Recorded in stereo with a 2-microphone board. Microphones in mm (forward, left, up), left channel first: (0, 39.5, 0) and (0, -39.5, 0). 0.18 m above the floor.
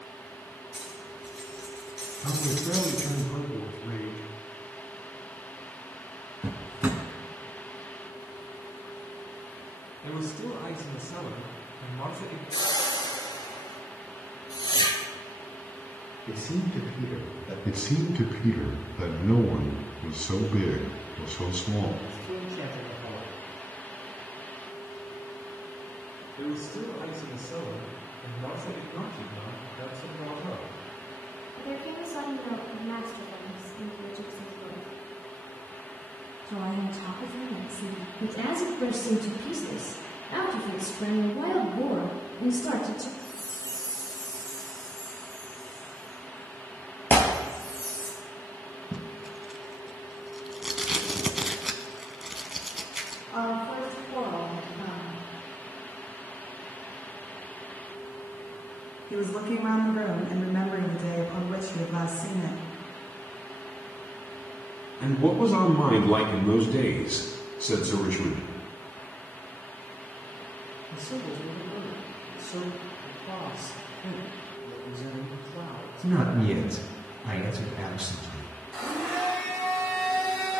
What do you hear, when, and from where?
0.7 s cutlery clinking: centre (ahead or behind), 1.8 m
2.2 s a man speaking: 30° left (ahead or behind), 1.1 m
6.4 s a drawer: 25° right (ahead or behind), 0.9 m
10.0 s a man speaking: 35° left (ahead or behind), 1.2 m
12.5 s a whoosh: 70° left (ahead or behind), 0.9 m
16.3 s a man speaking: 15° left (ahead or behind), 2.5 m
17.6 s a man speaking: 15° left (ahead or behind), 1.0 m
22.0 s a man speaking: 55° right (ahead or behind), 1.9 m
26.4 s a man speaking: 40° left (ahead or behind), 3 m
31.6 s a woman speaking: 30° left (ahead or behind), 1.8 m
36.5 s a woman speaking: 45° right (ahead or behind), 1.6 m
38.2 s a woman speaking: 60° left (ahead or behind), 2.5 m
43.2 s a chime: 55° left (ahead or behind), 3 m
47.1 s tearing paper: 20° left (ahead or behind), 1.7 m
48.9 s tape being pulled: centre (ahead or behind), 0.6 m
53.3 s a woman speaking: 50° left (ahead or behind), 3.5 m
59.1 s a woman speaking: 30° left (ahead or behind), 2 m
65.0 s a man speaking: 20° left (ahead or behind), 1.5 m
70.9 s a man speaking: 45° left (ahead or behind), 2 m
76.0 s a man speaking: 15° right (ahead or behind), 1.2 m
78.7 s a blender: 10° left (ahead or behind), 4 m